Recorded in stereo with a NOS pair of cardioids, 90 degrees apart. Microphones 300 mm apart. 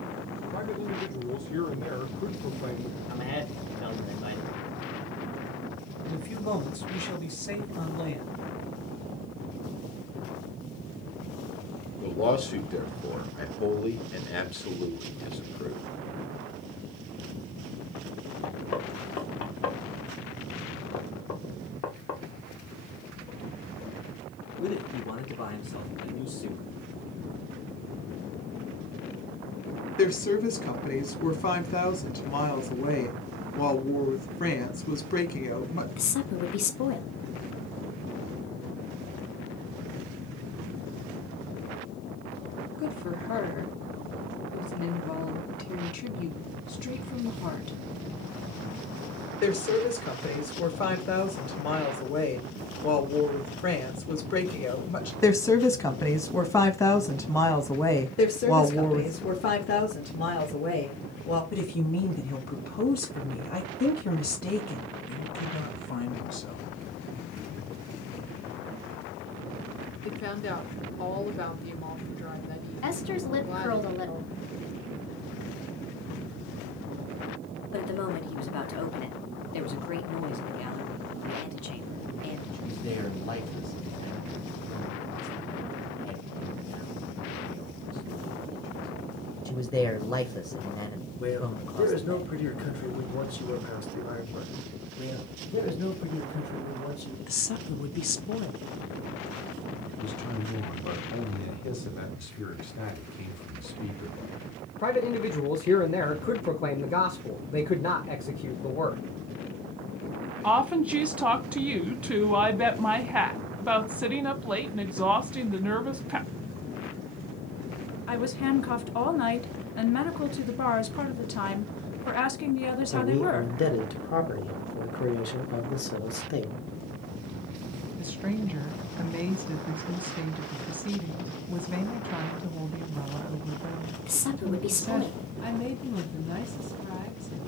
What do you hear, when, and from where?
0.5 s a man speaking: 35° left, 0.6 m
3.1 s a man speaking: 50° left, 0.9 m
6.1 s a man speaking: 40° left, 1.0 m
12.0 s a man speaking: 45° left, 0.8 m
18.4 s knocking: 65° left, 1.0 m
24.6 s a man speaking: 55° left, 0.8 m
30.0 s a woman speaking: 30° left, 1.0 m
36.0 s a woman speaking: 65° left, 0.7 m
42.8 s a woman speaking: 70° left, 0.9 m
49.4 s a woman speaking: 55° left, 1.1 m
55.2 s a woman speaking: 10° left, 0.7 m
58.2 s a woman speaking: 50° left, 0.8 m
61.5 s a woman speaking: 30° left, 0.8 m
65.1 s a man speaking: 40° left, 0.8 m
70.0 s a woman speaking: 40° left, 0.7 m
72.8 s a woman speaking: 55° left, 0.8 m
77.7 s a woman speaking: 70° left, 0.8 m
82.5 s a man speaking: 45° left, 1.2 m
89.5 s a man speaking: 15° left, 0.5 m
91.2 s a man speaking: 50° left, 1.0 m
95.0 s a man speaking: 50° left, 1.2 m
97.3 s a woman speaking: 45° left, 0.5 m
99.9 s a man speaking: 65° left, 1.2 m
104.8 s a man speaking: 25° left, 0.5 m
110.4 s a woman speaking: 5° right, 0.6 m
118.1 s a woman speaking: 60° left, 0.7 m
122.9 s a man speaking: 55° left, 0.8 m
128.0 s a woman speaking: 5° right, 0.6 m
134.1 s a woman speaking: 60° left, 0.9 m
135.4 s a woman speaking: 35° left, 1.3 m